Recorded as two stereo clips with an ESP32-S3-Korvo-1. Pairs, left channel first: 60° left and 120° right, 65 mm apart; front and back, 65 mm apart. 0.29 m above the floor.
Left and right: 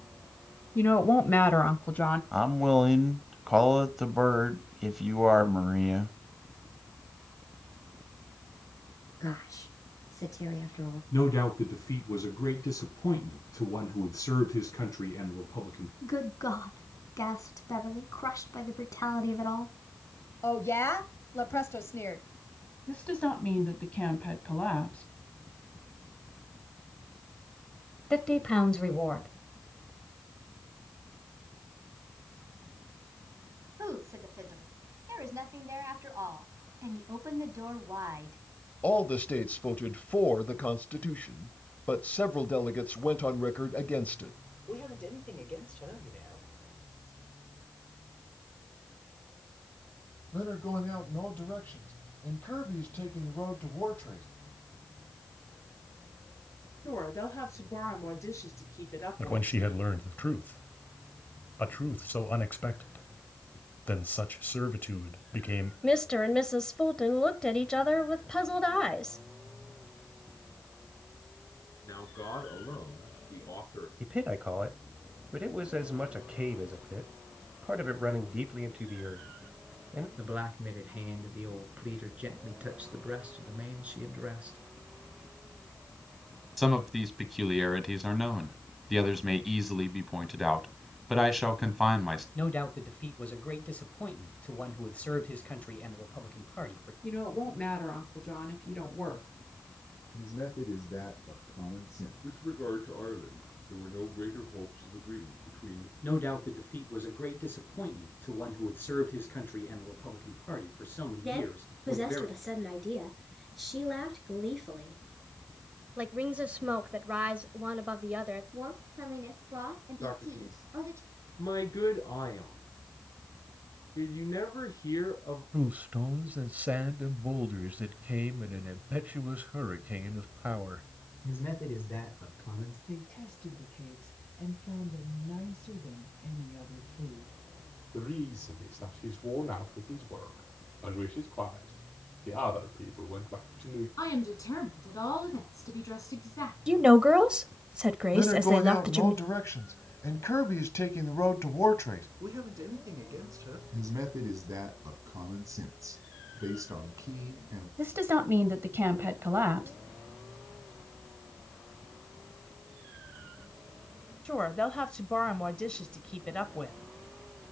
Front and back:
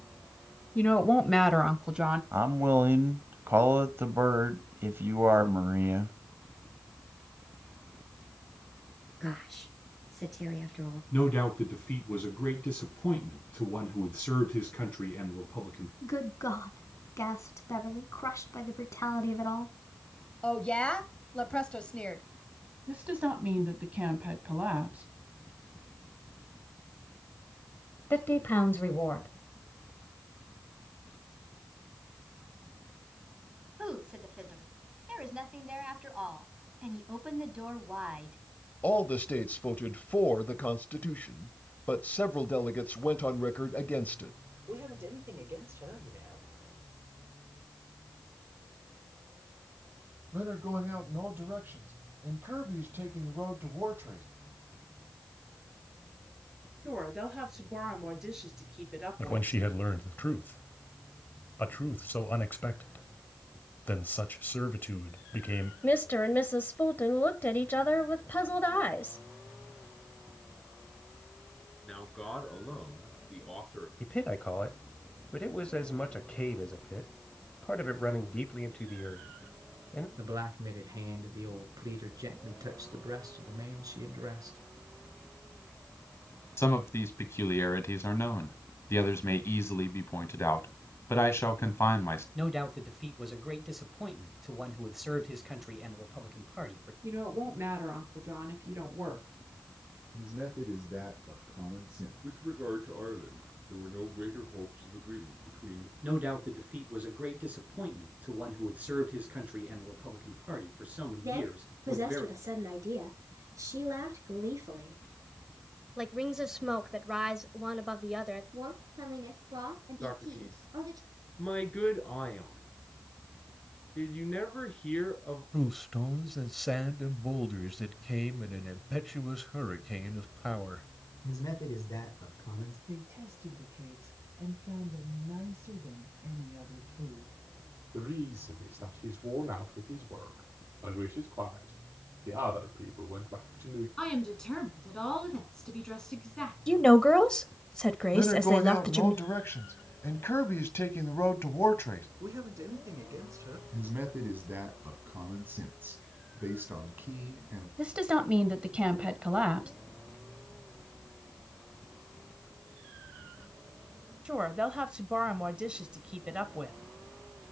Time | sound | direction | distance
0.8 | a woman speaking | 45° left | 1.0 m
2.3 | a man speaking | 155° left | 1.3 m
9.2 | a woman speaking | 90° left | 6 m
11.1 | a man speaking | 65° left | 3 m
16.0 | a woman speaking | 35° left | 2.5 m
20.4 | a woman speaking | 65° left | 1.3 m
22.9 | a woman speaking | 120° left | 2.5 m
28.1 | a woman speaking | 10° right | 1.7 m
33.8 | a woman speaking | 110° right | 2.5 m
38.8 | a man speaking | 25° left | 1.1 m
44.7 | a man speaking | 125° left | 8 m
50.3 | a man speaking | 120° left | 7.5 m
56.9 | a woman speaking | 100° left | 5.5 m
59.2 | a man speaking | 30° left | 1.0 m
65.8 | a woman speaking | 10° right | 1.0 m
71.8 | a man speaking | 85° left | 4.5 m
74.0 | a man speaking | 65° right | 1.1 m
80.2 | a man speaking | 170° left | 4 m
86.6 | a man speaking | 35° right | 2 m
92.3 | a man speaking | 95° left | 1.4 m
97.0 | a woman speaking | 130° left | 5.5 m
100.1 | a man speaking | 105° left | 4 m
102.2 | a man speaking | 115° left | 4 m
106.0 | a man speaking | 115° left | 4 m
111.2 | a woman speaking | 145° left | 5.5 m
116.0 | a woman speaking | 110° right | 1.0 m
118.5 | a woman speaking | 165° right | 4 m
120.0 | a man speaking | 75° left | 3.5 m
125.5 | a man speaking | 85° right | 1.0 m
131.2 | a man speaking | 5° left | 3 m
132.9 | a woman speaking | 125° left | 7 m
137.9 | a man speaking | 135° left | 6.5 m
144.0 | a woman speaking | 80° left | 3.5 m
146.7 | a woman speaking | 65° right | 1.0 m
148.1 | a man speaking | 35° left | 1.9 m
152.2 | a man speaking | 150° right | 3.5 m
153.7 | a man speaking | 125° right | 2.5 m
157.8 | a woman speaking | 120° right | 1.7 m
164.2 | a woman speaking | 120° left | 1.0 m